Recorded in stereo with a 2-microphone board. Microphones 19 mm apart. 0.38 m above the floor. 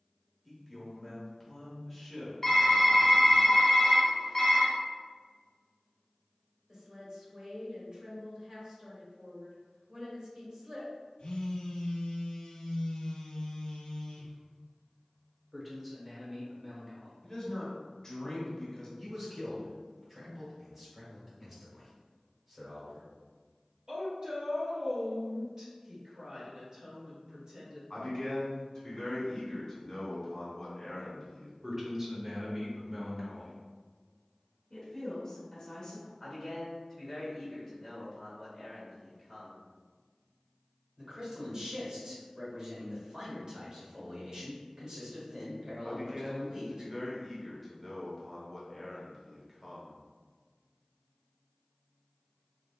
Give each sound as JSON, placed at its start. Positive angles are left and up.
{"t": 0.5, "sound": "a man speaking", "side_deg": 10, "distance_m": 1.1}
{"t": 2.4, "sound": "typing on a keyboard", "side_deg": 15, "distance_m": 0.8}
{"t": 6.7, "sound": "a woman speaking", "side_deg": -45, "distance_m": 1.4}
{"t": 11.2, "sound": "a phone buzzing", "side_deg": 70, "distance_m": 0.6}
{"t": 15.5, "sound": "a man speaking", "side_deg": 0, "distance_m": 0.8}
{"t": 17.2, "sound": "a man speaking", "side_deg": 35, "distance_m": 1.2}
{"t": 19.0, "sound": "a man speaking", "side_deg": -20, "distance_m": 1.5}
{"t": 23.9, "sound": "a woman speaking", "side_deg": -45, "distance_m": 1.8}
{"t": 27.9, "sound": "a man speaking", "side_deg": 35, "distance_m": 1.5}
{"t": 31.6, "sound": "a man speaking", "side_deg": -15, "distance_m": 0.8}
{"t": 34.7, "sound": "a woman speaking", "side_deg": 30, "distance_m": 1.3}
{"t": 36.2, "sound": "a man speaking", "side_deg": 10, "distance_m": 1.6}
{"t": 41.0, "sound": "a man speaking", "side_deg": -45, "distance_m": 1.3}
{"t": 45.8, "sound": "a man speaking", "side_deg": 5, "distance_m": 0.8}